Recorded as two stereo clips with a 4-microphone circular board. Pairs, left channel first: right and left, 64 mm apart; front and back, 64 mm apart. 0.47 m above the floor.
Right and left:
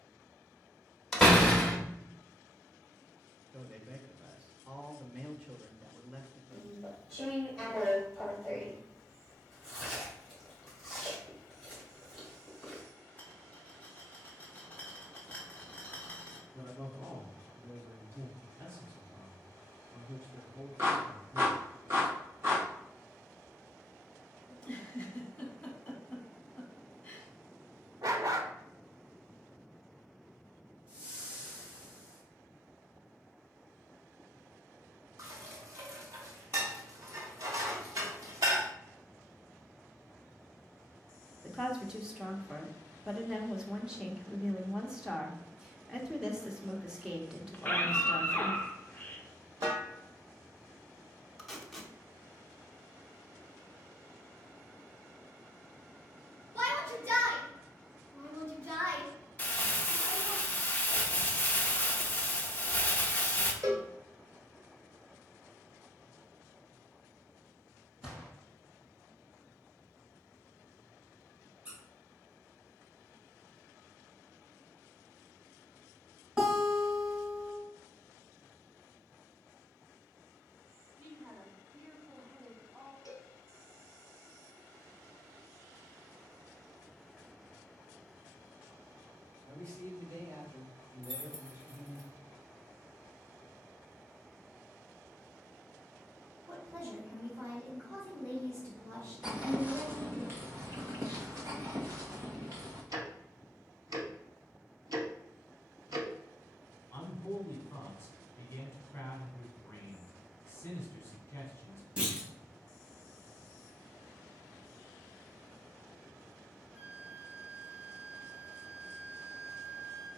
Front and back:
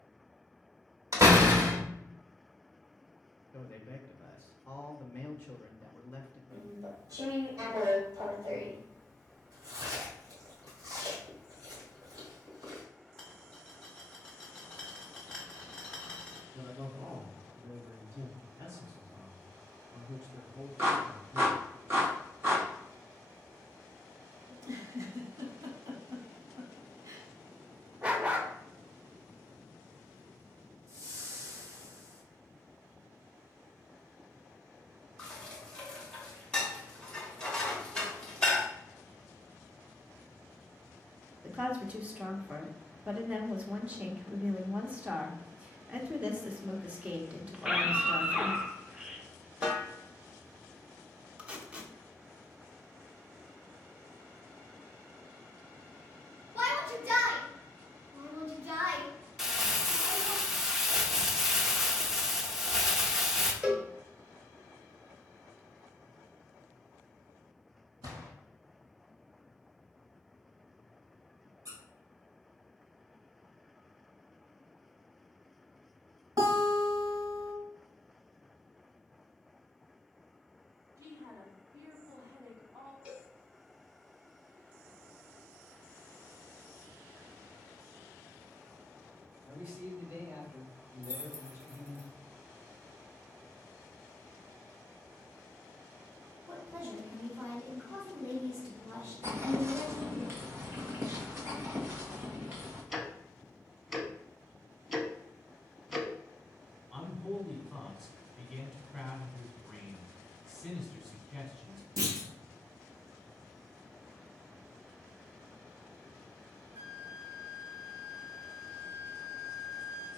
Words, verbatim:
So they begged of us, all the male children that were left of them. Tuning number part three. But above all, they were in whom the essence of God, on which their whole life. The clouds were too strong for it, but in them was one chink, revealing one star, and through this the smoke escaped into the other star. I received the day after the letter from Mister Human. What pleasure can you find in causing ladies to blush and the rest of you? Unholy thoughts began to crowd into his brain, sinister suggestions.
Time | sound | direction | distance
1.1 | a door slam | 170° right | 1.0 m
3.5 | a man speaking | 35° left | 0.9 m
6.5 | chewing | straight behind | 1.7 m
13.2 | a rattle | 65° right | 1.0 m
16.5 | a man speaking | 135° left | 2 m
20.8 | a clap | 135° left | 1.7 m
24.5 | a giggle | 160° right | 0.9 m
28.0 | a dog barking | 115° left | 0.5 m
30.9 | a whoosh | 160° left | 1.4 m
35.2 | dishes clattering | 75° left | 1.2 m
41.4 | a woman speaking | 155° left | 0.7 m
47.5 | a scream | 120° right | 0.8 m
49.6 | a snare drum | 110° left | 1.3 m
51.4 | tape being pulled | 175° right | 0.7 m
56.5 | a shout | 130° left | 1.8 m
59.4 | crumpling | 105° right | 0.6 m
63.6 | a cowbell | 110° left | 0.7 m
68.0 | a gunshot | 170° left | 2.5 m
71.7 | a squeak | 160° left | 1.5 m
76.4 | a guitar | 170° left | 2 m
81.0 | a woman speaking | 150° left | 2.5 m
83.0 | a cowbell | 110° right | 1.0 m
89.5 | a man speaking | 125° left | 2.5 m
91.0 | keys jangling | 170° right | 1.0 m
96.5 | a woman speaking | 120° left | 2.0 m
99.2 | footsteps | 170° left | 0.6 m
102.9 | ticking | 90° left | 0.7 m
106.9 | a man speaking | 95° right | 1.6 m
112.0 | a clunk | 165° left | 1.1 m
116.8 | a flute | 155° left | 1.0 m